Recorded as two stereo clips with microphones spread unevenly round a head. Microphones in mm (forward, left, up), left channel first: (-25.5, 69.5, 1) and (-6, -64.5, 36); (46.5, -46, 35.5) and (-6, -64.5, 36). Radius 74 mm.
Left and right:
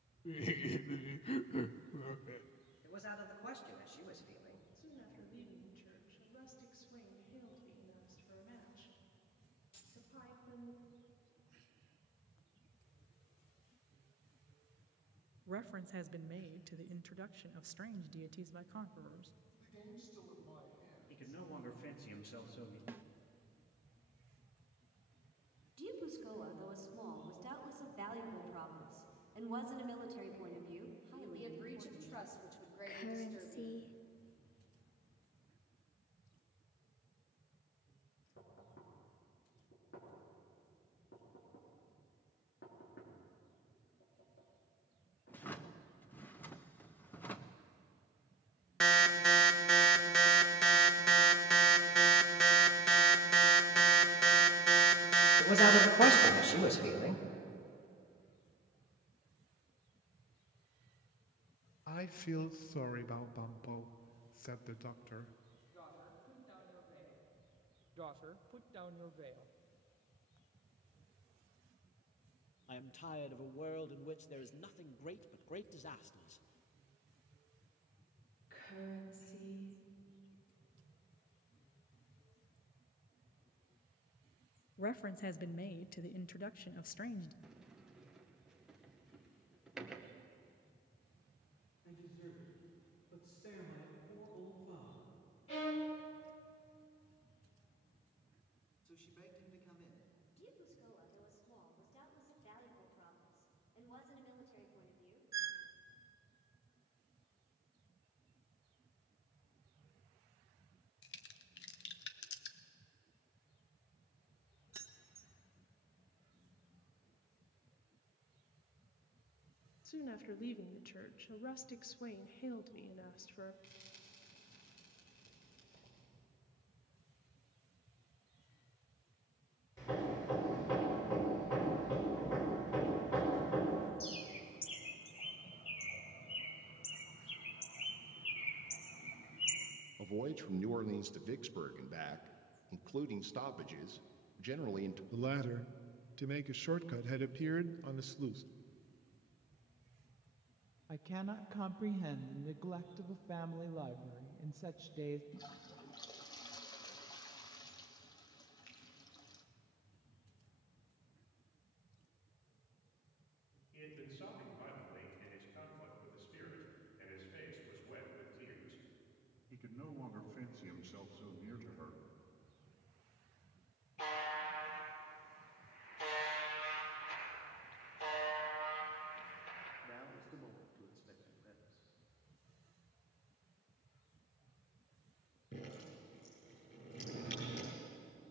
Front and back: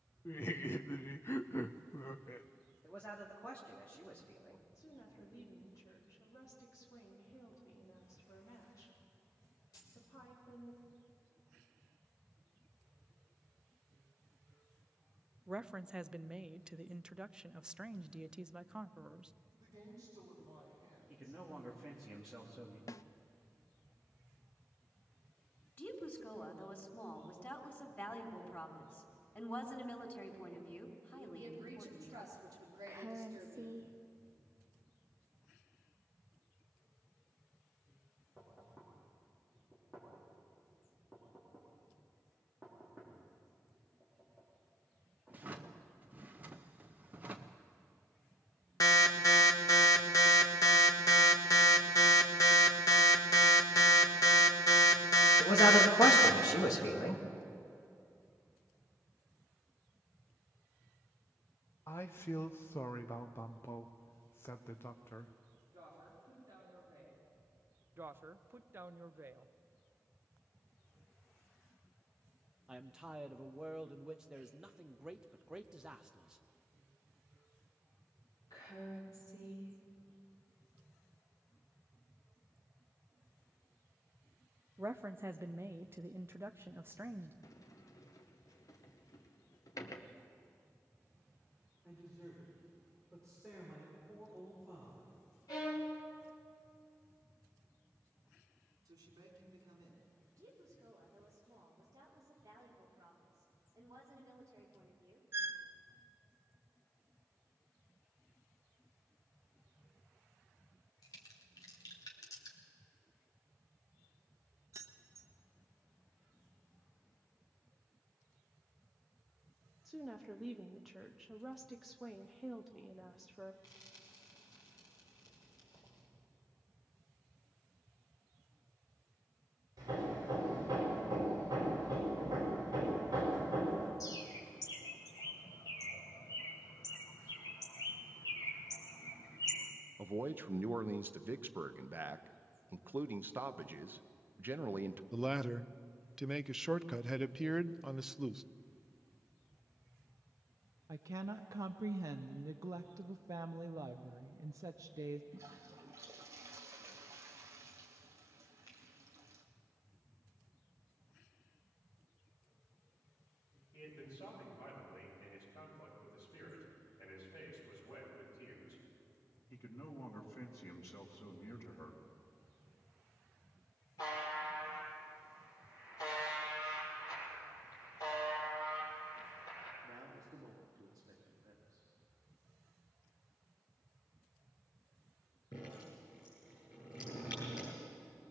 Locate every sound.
0.2 s laughter: 45° left, 0.5 m
2.8 s a man speaking: 100° left, 2.5 m
4.8 s a woman speaking: 70° left, 4 m
9.7 s keys jangling: 40° left, 3.5 m
15.5 s a woman speaking: 85° right, 0.7 m
19.6 s a woman speaking: 155° left, 6 m
21.1 s a man speaking: 110° left, 2.5 m
22.9 s a snare drum: straight ahead, 0.5 m
25.8 s a woman speaking: 30° right, 3 m
31.1 s a woman speaking: 165° left, 4 m
32.9 s a woman speaking: 130° left, 0.8 m
38.4 s knocking: 105° left, 3.5 m
45.3 s a drawer: 165° right, 0.6 m
48.8 s an alarm: 10° left, 1.7 m
55.4 s a man speaking: 45° left, 2 m
61.9 s a man speaking: 80° left, 0.7 m
65.7 s a woman speaking: 155° left, 5.5 m
68.0 s a woman speaking: 115° right, 0.7 m
72.7 s a man speaking: 120° left, 0.6 m
78.5 s a woman speaking: 65° left, 4.5 m
84.8 s a woman speaking: 125° left, 0.5 m
87.4 s a sliding door: 5° left, 1.2 m
91.8 s a man speaking: 110° left, 4 m
95.5 s a violin: 50° left, 4.5 m
98.8 s a man speaking: straight behind, 4 m
100.4 s a woman speaking: 145° left, 4 m
105.3 s a squeak: 130° right, 0.5 m
111.0 s a crack: 80° left, 0.8 m
114.7 s keys jangling: 140° right, 0.9 m
119.8 s a woman speaking: 110° left, 0.8 m
123.6 s frying: 65° left, 4 m
129.8 s hammering: 170° left, 5 m
134.0 s a bird: 50° left, 1.7 m
140.0 s a man speaking: 105° right, 0.7 m
145.1 s a man speaking: 75° right, 0.6 m
150.9 s a woman speaking: 145° right, 0.6 m
155.3 s a toilet flushing: 155° left, 1.1 m
158.7 s a finger snap: 75° left, 3.5 m
163.7 s a man speaking: 70° left, 8.5 m
169.5 s a man speaking: 10° right, 2 m
174.0 s a buzzer: 50° left, 6 m
179.8 s a man speaking: straight behind, 2 m
185.5 s dripping: 50° left, 8 m